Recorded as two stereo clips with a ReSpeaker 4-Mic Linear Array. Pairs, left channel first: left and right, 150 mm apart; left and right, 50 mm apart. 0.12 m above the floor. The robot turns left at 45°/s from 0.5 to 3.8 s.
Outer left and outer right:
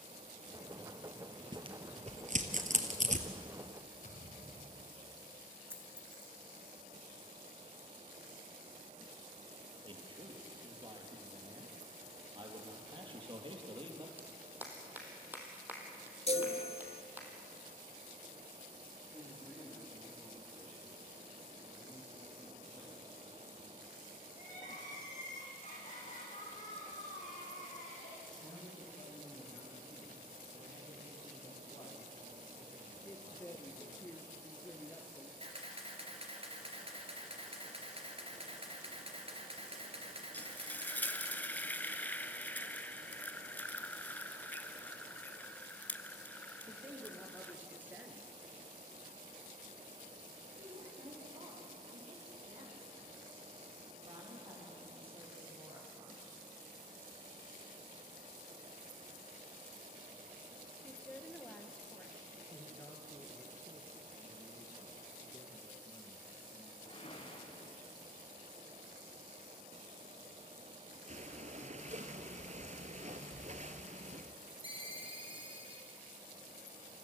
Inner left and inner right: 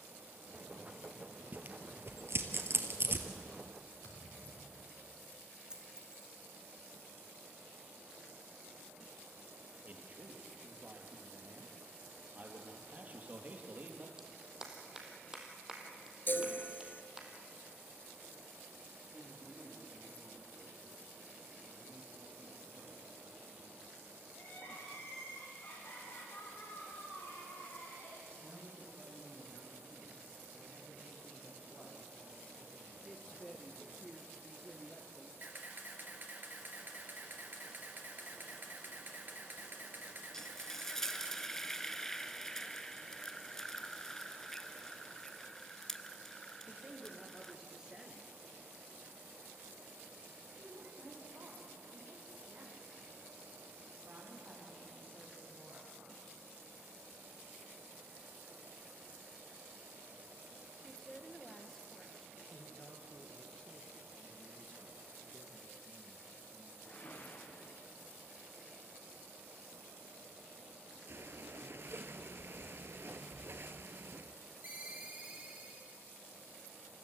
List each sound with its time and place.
1.5 s tearing paper: 30° right (ahead or behind), 1.7 m; by 3.3 s 50° right (ahead or behind), 1.7 m
4.0 s a thud: 60° left (ahead or behind), 5 m
5.7 s a dropped coin: 15° right (ahead or behind), 0.7 m
9.8 s a man speaking: 35° right (ahead or behind), 3 m
14.2 s a clap: 10° right (ahead or behind), 2.5 m
16.3 s a chime: 45° left (ahead or behind), 0.9 m
19.1 s a man speaking: 10° left (ahead or behind), 9 m
24.3 s crying: 55° left (ahead or behind), 6.5 m
28.3 s a man speaking: 25° left (ahead or behind), 6 m
33.0 s a woman speaking: 15° left (ahead or behind), 2 m
35.4 s a camera shutter: 40° right (ahead or behind), 2.5 m
40.3 s frying: 10° left (ahead or behind), 0.5 m
46.7 s a man speaking: 10° right (ahead or behind), 2.5 m
50.6 s a woman speaking: 45° right (ahead or behind), 6.5 m
54.0 s a woman speaking: 40° right (ahead or behind), 7 m
60.8 s a woman speaking: 5° left (ahead or behind), 1.9 m
62.5 s a man speaking: 20° left (ahead or behind), 2 m
66.8 s a whoosh: 40° left (ahead or behind), 2.5 m
71.1 s breathing: 55° right (ahead or behind), 1.0 m
74.6 s a ringtone: 35° right (ahead or behind), 2.5 m